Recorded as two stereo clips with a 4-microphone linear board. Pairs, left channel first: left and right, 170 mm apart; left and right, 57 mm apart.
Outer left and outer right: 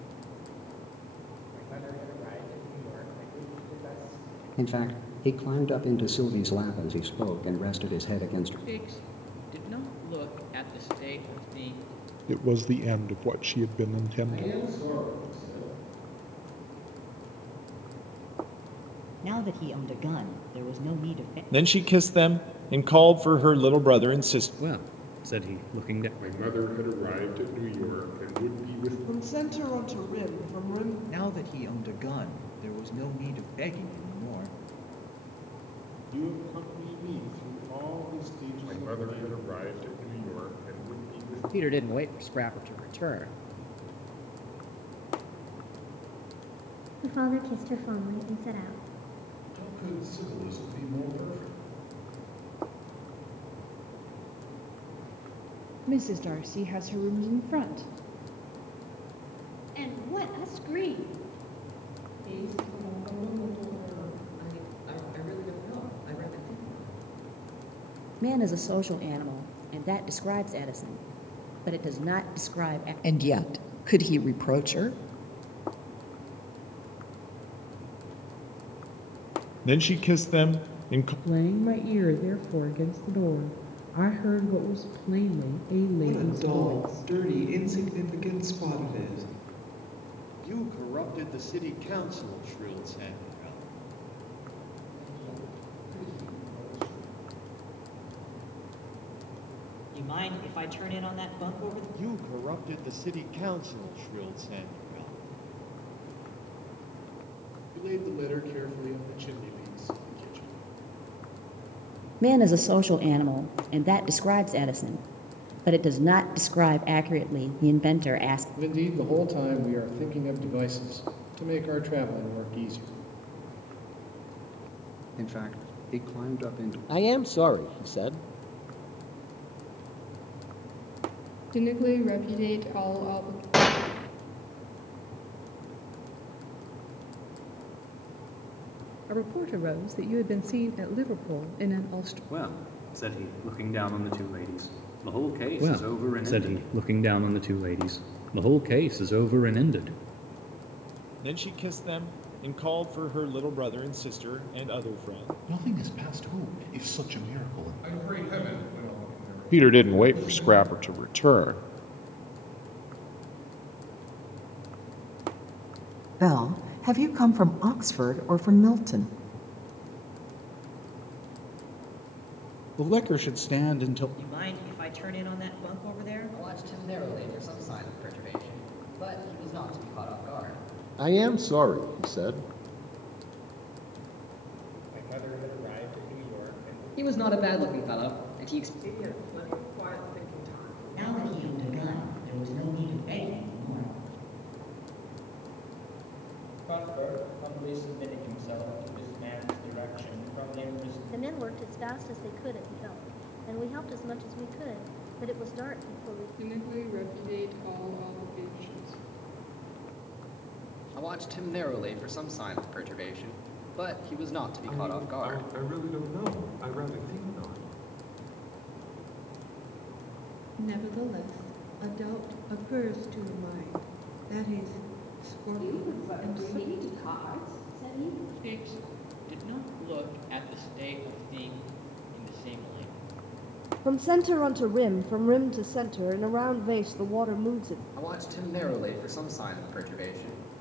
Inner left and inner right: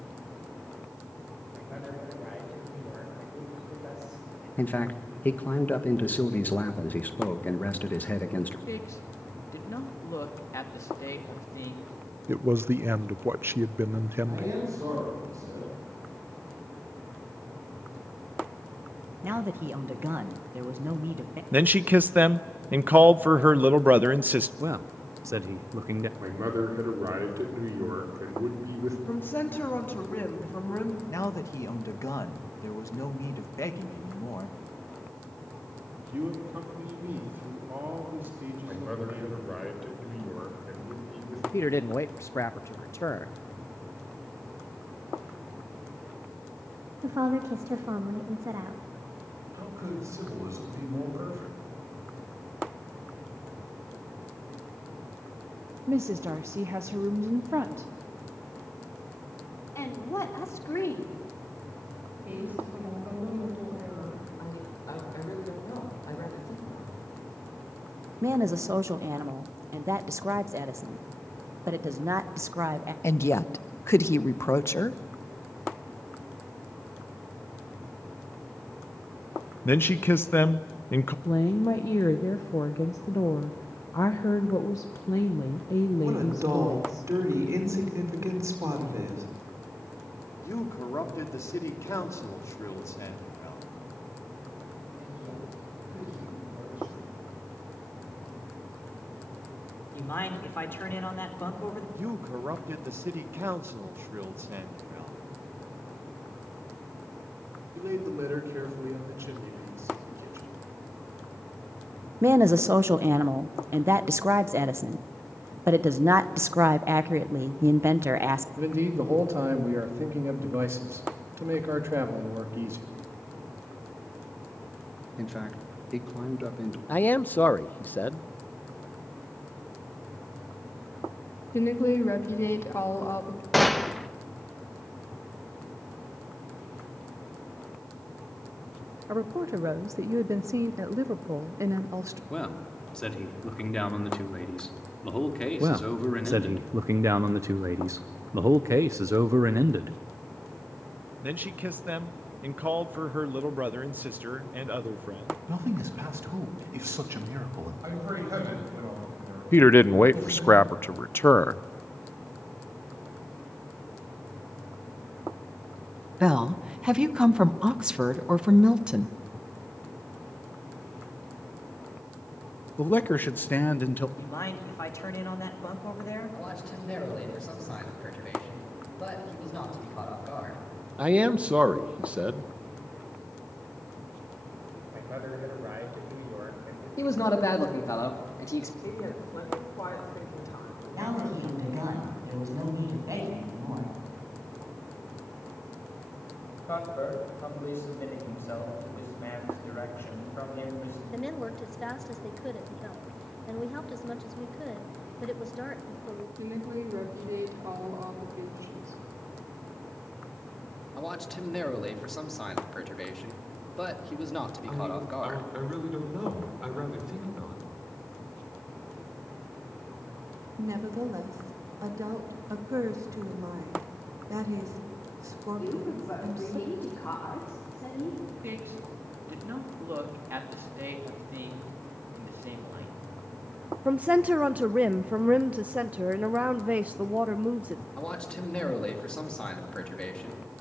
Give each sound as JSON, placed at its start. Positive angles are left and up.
{"t": 1.5, "sound": "a man speaking", "side_deg": -5, "distance_m": 6.5}
{"t": 4.6, "sound": "a man speaking", "side_deg": 35, "distance_m": 1.8}
{"t": 8.7, "sound": "a man speaking", "side_deg": 70, "distance_m": 2.0}
{"t": 12.3, "sound": "a man speaking", "side_deg": -45, "distance_m": 0.6}
{"t": 14.3, "sound": "a man speaking", "side_deg": -70, "distance_m": 9.5}
{"t": 19.2, "sound": "a man speaking", "side_deg": -45, "distance_m": 1.4}
{"t": 21.5, "sound": "a man speaking", "side_deg": -35, "distance_m": 0.8}
{"t": 24.6, "sound": "a man speaking", "side_deg": -65, "distance_m": 0.7}
{"t": 26.2, "sound": "a man speaking", "side_deg": -80, "distance_m": 3.5}
{"t": 29.1, "sound": "a woman speaking", "side_deg": 40, "distance_m": 3.0}
{"t": 31.1, "sound": "a man speaking", "side_deg": 70, "distance_m": 1.7}
{"t": 36.1, "sound": "a man speaking", "side_deg": -40, "distance_m": 3.0}
{"t": 38.6, "sound": "a man speaking", "side_deg": 0, "distance_m": 5.0}
{"t": 41.5, "sound": "a man speaking", "side_deg": 60, "distance_m": 0.5}
{"t": 47.0, "sound": "a woman speaking", "side_deg": -75, "distance_m": 1.5}
{"t": 49.5, "sound": "a man speaking", "side_deg": -65, "distance_m": 7.5}
{"t": 55.9, "sound": "a woman speaking", "side_deg": -55, "distance_m": 0.9}
{"t": 59.8, "sound": "a woman speaking", "side_deg": 60, "distance_m": 3.5}
{"t": 62.2, "sound": "a woman speaking", "side_deg": -35, "distance_m": 7.0}
{"t": 64.4, "sound": "a man speaking", "side_deg": 80, "distance_m": 4.0}
{"t": 68.2, "sound": "a woman speaking", "side_deg": -60, "distance_m": 1.1}
{"t": 73.0, "sound": "a woman speaking", "side_deg": 55, "distance_m": 0.9}
{"t": 79.7, "sound": "a man speaking", "side_deg": 45, "distance_m": 0.7}
{"t": 81.2, "sound": "a woman speaking", "side_deg": 80, "distance_m": 1.1}
{"t": 86.0, "sound": "a woman speaking", "side_deg": -65, "distance_m": 5.0}
{"t": 90.4, "sound": "a man speaking", "side_deg": 65, "distance_m": 3.0}
{"t": 95.0, "sound": "a woman speaking", "side_deg": -30, "distance_m": 6.0}
{"t": 99.9, "sound": "a man speaking", "side_deg": 45, "distance_m": 3.5}
{"t": 102.0, "sound": "a man speaking", "side_deg": -50, "distance_m": 1.6}
{"t": 107.8, "sound": "a man speaking", "side_deg": -60, "distance_m": 3.5}
{"t": 112.2, "sound": "a woman speaking", "side_deg": -55, "distance_m": 1.1}
{"t": 118.6, "sound": "a man speaking", "side_deg": -55, "distance_m": 3.0}
{"t": 125.2, "sound": "a man speaking", "side_deg": 0, "distance_m": 1.9}
{"t": 126.9, "sound": "a man speaking", "side_deg": 35, "distance_m": 0.6}
{"t": 131.5, "sound": "a woman speaking", "side_deg": 55, "distance_m": 2.5}
{"t": 133.5, "sound": "a gunshot", "side_deg": 0, "distance_m": 1.0}
{"t": 139.1, "sound": "a woman speaking", "side_deg": -65, "distance_m": 1.0}
{"t": 142.3, "sound": "a man speaking", "side_deg": 15, "distance_m": 2.5}
{"t": 145.6, "sound": "a man speaking", "side_deg": -65, "distance_m": 0.7}
{"t": 151.2, "sound": "a man speaking", "side_deg": -35, "distance_m": 0.9}
{"t": 155.5, "sound": "a man speaking", "side_deg": -55, "distance_m": 2.5}
{"t": 157.8, "sound": "a man speaking", "side_deg": -90, "distance_m": 8.0}
{"t": 159.5, "sound": "a man speaking", "side_deg": 45, "distance_m": 0.7}
{"t": 166.2, "sound": "a woman speaking", "side_deg": -15, "distance_m": 1.0}
{"t": 172.8, "sound": "a man speaking", "side_deg": 35, "distance_m": 0.9}
{"t": 174.2, "sound": "a man speaking", "side_deg": 70, "distance_m": 3.0}
{"t": 176.3, "sound": "a man speaking", "side_deg": 10, "distance_m": 8.0}
{"t": 181.0, "sound": "a man speaking", "side_deg": -25, "distance_m": 1.1}
{"t": 184.9, "sound": "a man speaking", "side_deg": -50, "distance_m": 5.5}
{"t": 187.0, "sound": "a man speaking", "side_deg": 75, "distance_m": 2.0}
{"t": 188.8, "sound": "a woman speaking", "side_deg": 85, "distance_m": 4.5}
{"t": 190.9, "sound": "a man speaking", "side_deg": -85, "distance_m": 9.5}
{"t": 196.7, "sound": "a man speaking", "side_deg": 45, "distance_m": 6.5}
{"t": 201.1, "sound": "a woman speaking", "side_deg": 5, "distance_m": 1.9}
{"t": 206.4, "sound": "a woman speaking", "side_deg": -75, "distance_m": 4.0}
{"t": 211.0, "sound": "a man speaking", "side_deg": 5, "distance_m": 2.5}
{"t": 214.7, "sound": "a man speaking", "side_deg": -10, "distance_m": 5.5}
{"t": 220.6, "sound": "a woman speaking", "side_deg": -80, "distance_m": 3.0}
{"t": 225.6, "sound": "a woman speaking", "side_deg": 35, "distance_m": 4.0}
{"t": 228.4, "sound": "a man speaking", "side_deg": -50, "distance_m": 3.5}
{"t": 233.8, "sound": "a woman speaking", "side_deg": -30, "distance_m": 0.6}
{"t": 238.0, "sound": "a man speaking", "side_deg": 20, "distance_m": 3.5}